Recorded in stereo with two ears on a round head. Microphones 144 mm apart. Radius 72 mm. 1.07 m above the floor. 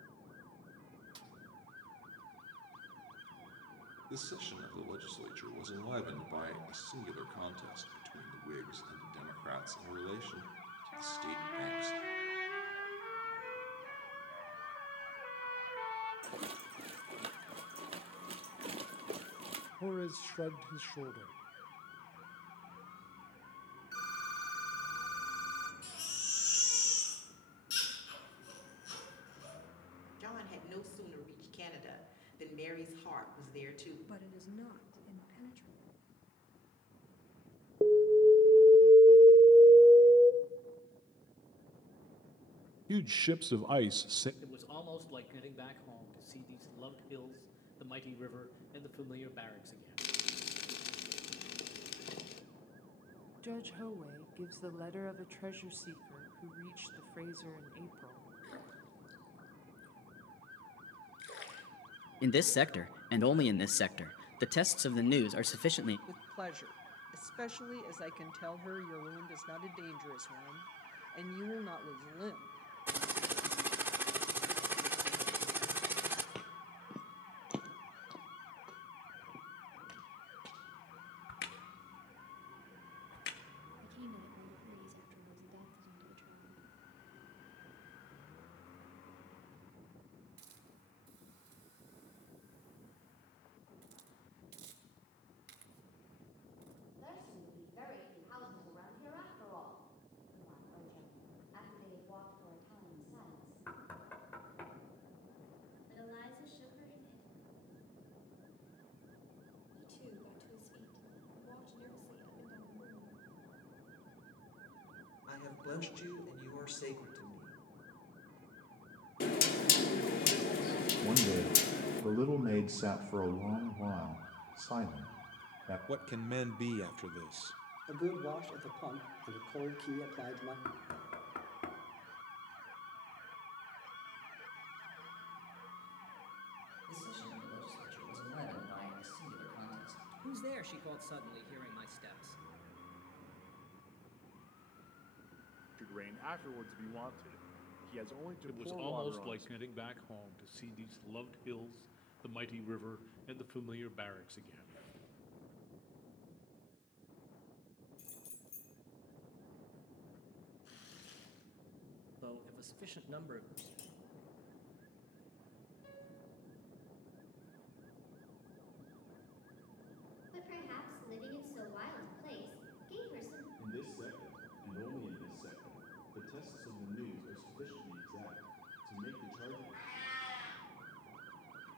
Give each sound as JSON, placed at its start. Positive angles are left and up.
{"t": 1.1, "sound": "a snare drum", "side_deg": -35, "distance_m": 2.0}
{"t": 4.1, "sound": "a man speaking", "side_deg": -85, "distance_m": 2.0}
{"t": 10.9, "sound": "a trumpet", "side_deg": 5, "distance_m": 5.5}
{"t": 16.2, "sound": "a rattle", "side_deg": -35, "distance_m": 0.8}
{"t": 19.8, "sound": "a man speaking", "side_deg": 15, "distance_m": 0.6}
{"t": 23.9, "sound": "a phone ringing", "side_deg": 25, "distance_m": 3.5}
{"t": 25.8, "sound": "a baby crying", "side_deg": 85, "distance_m": 9.5}
{"t": 30.2, "sound": "a woman speaking", "side_deg": 60, "distance_m": 3.5}
{"t": 34.1, "sound": "a woman speaking", "side_deg": 60, "distance_m": 1.8}
{"t": 37.8, "sound": "an alarm", "side_deg": -20, "distance_m": 1.2}
{"t": 42.9, "sound": "a man speaking", "side_deg": -25, "distance_m": 0.5}
{"t": 44.4, "sound": "a man speaking", "side_deg": 20, "distance_m": 1.7}
{"t": 50.0, "sound": "frying", "side_deg": 65, "distance_m": 1.5}
{"t": 53.4, "sound": "a woman speaking", "side_deg": -15, "distance_m": 1.0}
{"t": 58.4, "sound": "a splash", "side_deg": 75, "distance_m": 4.5}
{"t": 62.2, "sound": "a man speaking", "side_deg": 70, "distance_m": 0.5}
{"t": 66.1, "sound": "a woman speaking", "side_deg": -5, "distance_m": 0.7}
{"t": 72.9, "sound": "typing on a keyboard", "side_deg": -15, "distance_m": 1.2}
{"t": 76.3, "sound": "footsteps", "side_deg": 0, "distance_m": 1.1}
{"t": 81.3, "sound": "a crack", "side_deg": 65, "distance_m": 1.9}
{"t": 83.8, "sound": "a woman speaking", "side_deg": -75, "distance_m": 2.5}
{"t": 90.4, "sound": "a hiss", "side_deg": -70, "distance_m": 4.0}
{"t": 97.0, "sound": "a woman speaking", "side_deg": 25, "distance_m": 6.5}
{"t": 103.7, "sound": "knocking", "side_deg": 10, "distance_m": 4.5}
{"t": 105.9, "sound": "a woman speaking", "side_deg": 60, "distance_m": 8.0}
{"t": 109.8, "sound": "a woman speaking", "side_deg": 45, "distance_m": 4.5}
{"t": 115.3, "sound": "a woman speaking", "side_deg": 75, "distance_m": 3.5}
{"t": 119.2, "sound": "knocking", "side_deg": 55, "distance_m": 2.0}
{"t": 121.0, "sound": "a man speaking", "side_deg": -20, "distance_m": 1.5}
{"t": 125.9, "sound": "a man speaking", "side_deg": -40, "distance_m": 0.6}
{"t": 127.9, "sound": "a man speaking", "side_deg": 0, "distance_m": 2.0}
{"t": 130.7, "sound": "knocking", "side_deg": 50, "distance_m": 1.7}
{"t": 136.9, "sound": "a man speaking", "side_deg": 75, "distance_m": 6.0}
{"t": 140.2, "sound": "a man speaking", "side_deg": -65, "distance_m": 1.8}
{"t": 145.8, "sound": "a man speaking", "side_deg": -10, "distance_m": 0.8}
{"t": 148.5, "sound": "a man speaking", "side_deg": 5, "distance_m": 1.0}
{"t": 154.6, "sound": "a squeak", "side_deg": 60, "distance_m": 8.0}
{"t": 158.0, "sound": "keys jangling", "side_deg": 45, "distance_m": 7.0}
{"t": 160.7, "sound": "tearing paper", "side_deg": 85, "distance_m": 6.0}
{"t": 162.2, "sound": "a man speaking", "side_deg": -60, "distance_m": 1.5}
{"t": 163.6, "sound": "a clunk", "side_deg": 70, "distance_m": 2.5}
{"t": 165.8, "sound": "a piano", "side_deg": 60, "distance_m": 7.0}
{"t": 170.3, "sound": "a woman speaking", "side_deg": 50, "distance_m": 4.5}
{"t": 173.6, "sound": "a man speaking", "side_deg": 30, "distance_m": 3.5}
{"t": 179.7, "sound": "a cat meowing", "side_deg": 50, "distance_m": 7.5}